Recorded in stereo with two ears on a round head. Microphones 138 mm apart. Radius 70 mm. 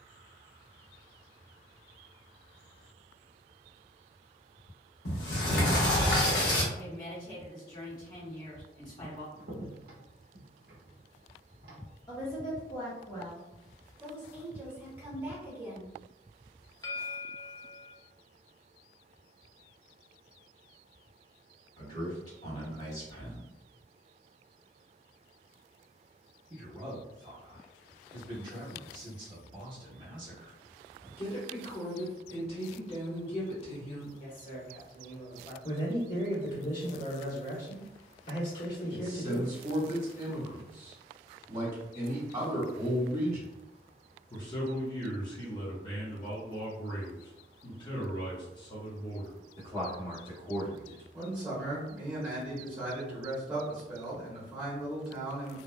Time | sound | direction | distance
5.0 | a sliding door | 75° left (ahead or behind) | 0.7 m
6.7 | a woman speaking | 25° left (ahead or behind) | 1.4 m
9.3 | a crack | 60° right (ahead or behind) | 0.6 m
12.1 | a woman speaking | 25° left (ahead or behind) | 0.7 m
14.0 | a woman speaking | 15° right (ahead or behind) | 1.1 m
16.8 | a bell | 25° left (ahead or behind) | 0.5 m
21.8 | a man speaking | 50° left (ahead or behind) | 1.6 m
26.5 | a man speaking | 30° right (ahead or behind) | 0.7 m
31.2 | a woman speaking | 40° left (ahead or behind) | 1.1 m
34.2 | a man speaking | 55° left (ahead or behind) | 1.3 m
35.6 | a man speaking | 50° left (ahead or behind) | 1.6 m
38.9 | a man speaking | 25° right (ahead or behind) | 1.3 m
44.3 | a man speaking | 30° left (ahead or behind) | 0.8 m
49.6 | a man speaking | 35° left (ahead or behind) | 1.4 m
51.1 | a man speaking | 10° right (ahead or behind) | 1.0 m